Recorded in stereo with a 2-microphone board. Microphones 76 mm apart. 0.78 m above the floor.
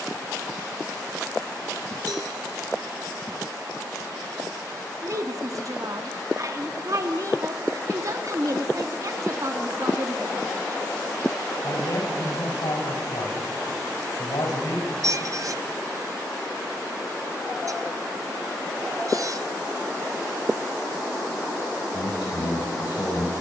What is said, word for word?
Ladies, Mister Gerard, uh, why neighbour, and don't come near the place without your father has got rid of it. I read it was your father's place. It wasn't his.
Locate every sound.
2.1 s a cowbell: 65° right (ahead or behind), 3 m
5.0 s a woman speaking: 50° right (ahead or behind), 1.6 m
11.6 s a man speaking: 65° left (ahead or behind), 5.5 m
15.0 s a squeak: 50° right (ahead or behind), 0.6 m
21.9 s a man speaking: 65° left (ahead or behind), 5.5 m